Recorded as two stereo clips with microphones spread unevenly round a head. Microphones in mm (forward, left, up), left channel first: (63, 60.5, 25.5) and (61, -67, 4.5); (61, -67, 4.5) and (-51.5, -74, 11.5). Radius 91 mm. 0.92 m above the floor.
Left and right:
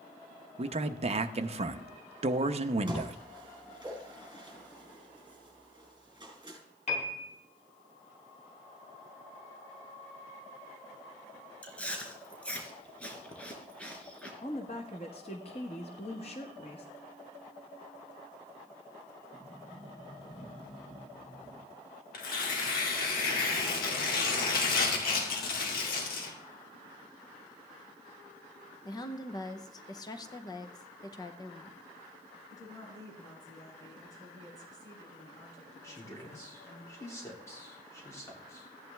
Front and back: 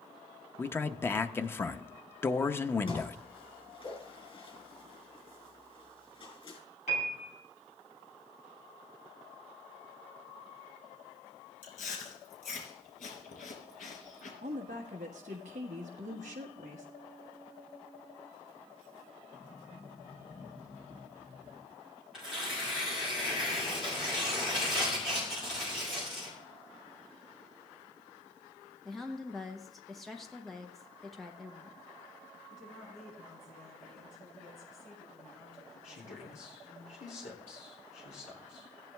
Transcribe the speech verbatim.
We tried back and front, doors and windows. On the back of it stood Katie's blue shirtwaist. They hummed and buzzed, they stretched their legs, they tried their way. We did not leave Mazzagatti until we had succeeded in the project. She drinks, she sips, she sucks.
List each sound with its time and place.
0.6 s a man speaking: 65° right, 0.8 m
2.9 s dishes clattering: 35° right, 5 m
6.9 s a piano: 60° left, 4 m
11.6 s chewing: 10° left, 3 m
14.4 s a woman speaking: 150° left, 1.2 m
19.3 s a sliding door: 35° left, 4.5 m
22.1 s tearing paper: 95° left, 2 m
28.9 s a woman speaking: 80° left, 0.9 m
32.5 s a woman speaking: 25° left, 9 m
35.8 s a man speaking: 20° left, 3 m